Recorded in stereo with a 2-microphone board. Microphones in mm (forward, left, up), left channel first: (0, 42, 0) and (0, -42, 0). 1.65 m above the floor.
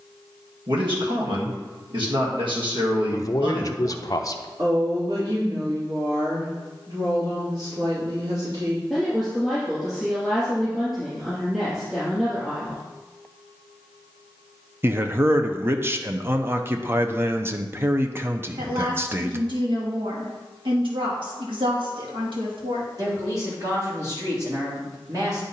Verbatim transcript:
What is common is not necessarily The voyage was unimportant. prosperous. Oh, but you know you are, drawled on the slightly hesitating. Then it was delightful to see a lazuli bunting on her nest down another aisle. He had heard of rich and unoccupied lands in Perry County, At that last we state. can do no more, and drops exhausted onto a thwart. Then police had gone from the streets and our mass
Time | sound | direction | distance
0.7 | a man speaking | 75° right (ahead or behind) | 1.7 m
3.1 | a man speaking | 40° left (ahead or behind) | 0.5 m
4.6 | a woman speaking | 45° right (ahead or behind) | 3.5 m
8.9 | a woman speaking | centre (ahead or behind) | 3 m
14.8 | a man speaking | 25° right (ahead or behind) | 0.6 m
18.6 | a woman speaking | 75° right (ahead or behind) | 2.5 m
23.0 | a man speaking | 50° right (ahead or behind) | 3.5 m